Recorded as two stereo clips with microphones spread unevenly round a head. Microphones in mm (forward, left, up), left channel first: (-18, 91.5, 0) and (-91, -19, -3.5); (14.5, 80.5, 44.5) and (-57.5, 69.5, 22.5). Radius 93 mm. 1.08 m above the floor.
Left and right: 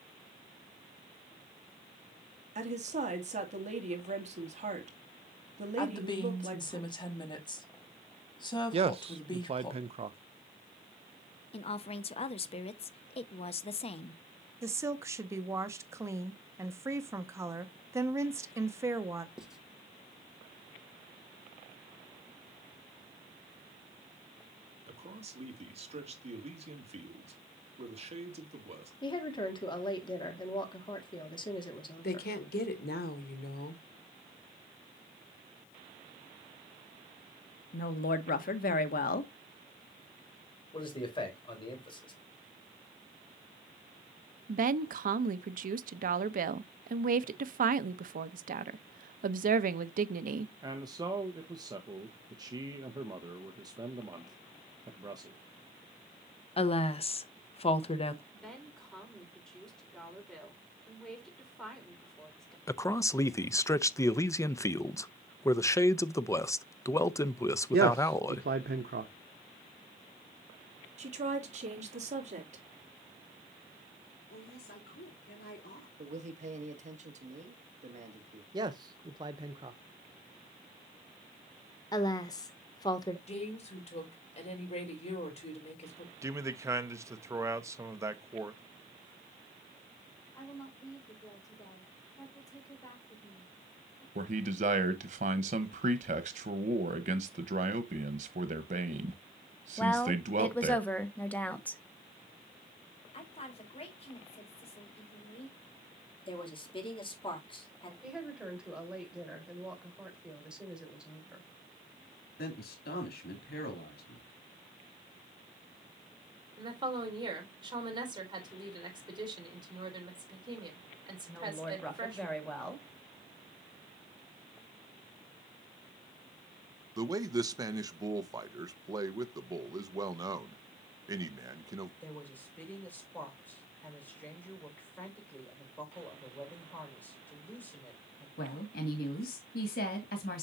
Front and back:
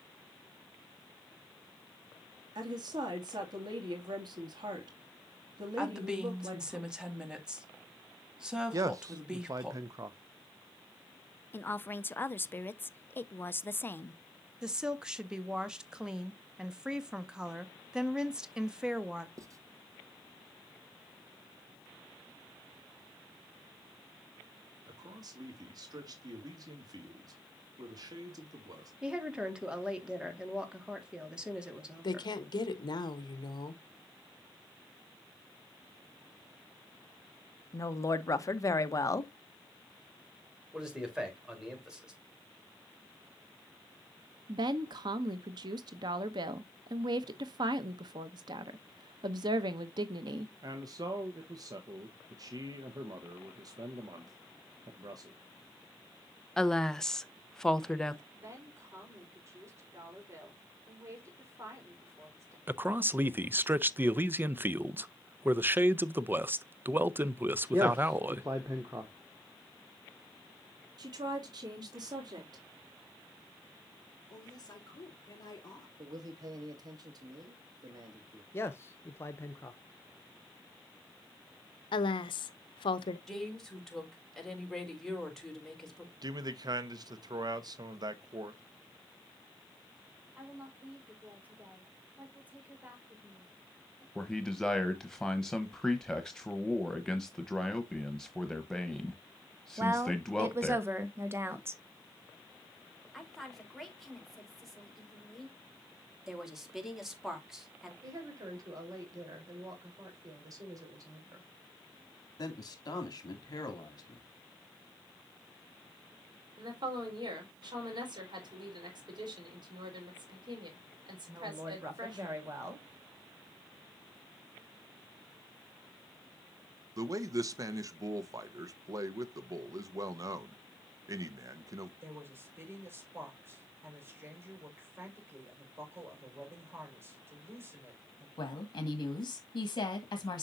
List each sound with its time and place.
2.5 s a woman speaking: 155° right, 2 m
5.8 s a woman speaking: 110° left, 2.5 m
8.7 s a man speaking: 160° right, 0.5 m
11.5 s a woman speaking: 80° left, 0.6 m
14.6 s a woman speaking: 160° right, 0.7 m
19.4 s writing: 150° left, 1.2 m
24.9 s a man speaking: 160° right, 2 m
29.0 s a woman speaking: 110° left, 2.0 m
32.0 s a woman speaking: 40° left, 1.2 m
37.7 s a woman speaking: 60° left, 1.0 m
40.7 s a man speaking: 110° left, 3.5 m
44.5 s a woman speaking: 140° right, 0.7 m
50.6 s a man speaking: 175° left, 1.1 m
56.6 s a woman speaking: 100° left, 0.9 m
58.3 s a woman speaking: 140° left, 4.5 m
62.7 s a man speaking: 125° left, 0.6 m
67.7 s a man speaking: 100° right, 0.6 m
71.0 s a woman speaking: 155° right, 3 m
74.3 s a woman speaking: 40° left, 3.5 m
76.0 s a man speaking: 150° right, 1.7 m
78.5 s a man speaking: 65° right, 0.6 m
81.9 s a woman speaking: 10° right, 0.6 m
83.3 s a woman speaking: 95° left, 4.5 m
86.2 s a man speaking: 170° left, 1.1 m
90.3 s a woman speaking: 120° left, 4.5 m
94.2 s a man speaking: 85° right, 0.9 m
99.8 s a woman speaking: 135° left, 1.4 m
103.1 s a woman speaking: 100° left, 4 m
106.3 s a woman speaking: 105° left, 2.5 m
108.0 s a woman speaking: 155° left, 4 m
112.4 s a man speaking: 45° left, 2.5 m
116.6 s a woman speaking: straight behind, 4 m
121.3 s a woman speaking: 140° left, 3.5 m
127.0 s a man speaking: 175° left, 0.9 m
132.0 s a woman speaking: 135° left, 4.5 m
138.4 s a woman speaking: 35° left, 1.8 m